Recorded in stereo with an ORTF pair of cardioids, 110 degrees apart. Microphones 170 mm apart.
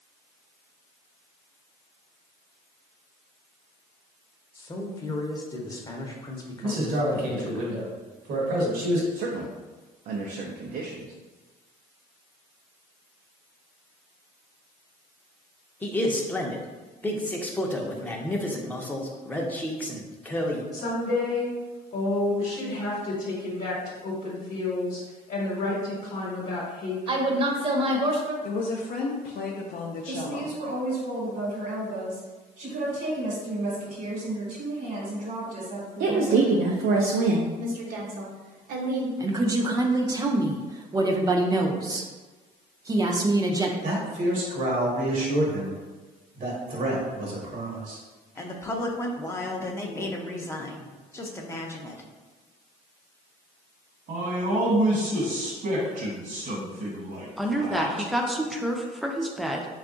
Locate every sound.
4.5 s a man speaking: 25° left, 0.8 m
6.6 s a man speaking: 65° right, 1.3 m
9.1 s a man speaking: 65° right, 0.5 m
15.8 s a man speaking: 10° left, 0.6 m
20.7 s a woman speaking: 50° left, 1.0 m
27.1 s a woman speaking: 35° right, 0.8 m
28.4 s a woman speaking: 65° left, 0.5 m
30.1 s a woman speaking: 55° right, 1.4 m
36.0 s a woman speaking: 60° right, 0.5 m
37.6 s a woman speaking: 60° right, 0.9 m
39.2 s a woman speaking: 25° right, 0.5 m
43.8 s a man speaking: 55° right, 1.1 m
48.4 s a woman speaking: 15° left, 0.6 m
54.1 s a man speaking: 60° right, 1.4 m
57.4 s a woman speaking: straight ahead, 0.5 m